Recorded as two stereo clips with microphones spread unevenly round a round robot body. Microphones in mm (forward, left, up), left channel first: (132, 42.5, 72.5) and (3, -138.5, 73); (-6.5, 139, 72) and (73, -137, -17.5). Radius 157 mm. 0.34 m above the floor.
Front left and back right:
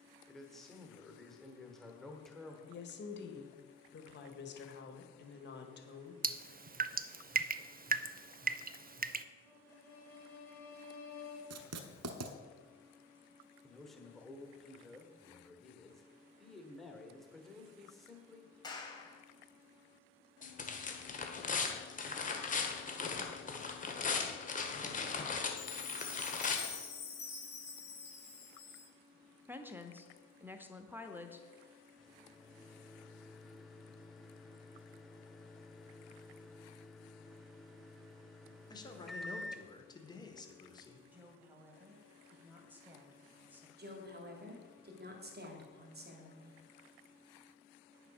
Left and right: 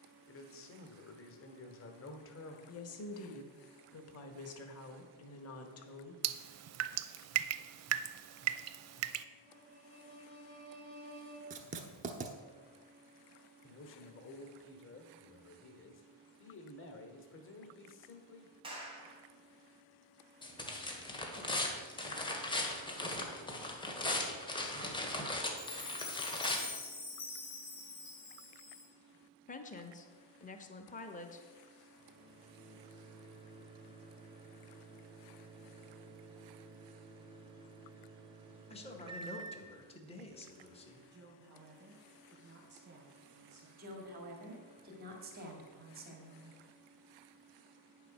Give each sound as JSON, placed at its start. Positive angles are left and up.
{"t": 0.3, "sound": "a man speaking", "azimuth_deg": 140, "distance_m": 1.3}
{"t": 2.7, "sound": "a woman speaking", "azimuth_deg": 65, "distance_m": 1.6}
{"t": 6.2, "sound": "dripping", "azimuth_deg": -75, "distance_m": 0.5}
{"t": 9.4, "sound": "a violin", "azimuth_deg": -25, "distance_m": 4.0}
{"t": 11.5, "sound": "writing", "azimuth_deg": -140, "distance_m": 0.8}
{"t": 13.6, "sound": "a man speaking", "azimuth_deg": 140, "distance_m": 1.3}
{"t": 18.6, "sound": "a clap", "azimuth_deg": -15, "distance_m": 2.5}
{"t": 20.4, "sound": "tearing paper", "azimuth_deg": 20, "distance_m": 1.7}
{"t": 25.6, "sound": "a chime", "azimuth_deg": 50, "distance_m": 5.0}
{"t": 29.5, "sound": "a woman speaking", "azimuth_deg": 170, "distance_m": 0.8}
{"t": 32.0, "sound": "a microwave", "azimuth_deg": -35, "distance_m": 0.9}
{"t": 38.7, "sound": "a man speaking", "azimuth_deg": 25, "distance_m": 1.5}
{"t": 41.1, "sound": "a woman speaking", "azimuth_deg": -45, "distance_m": 3.0}
{"t": 43.8, "sound": "a woman speaking", "azimuth_deg": -100, "distance_m": 1.8}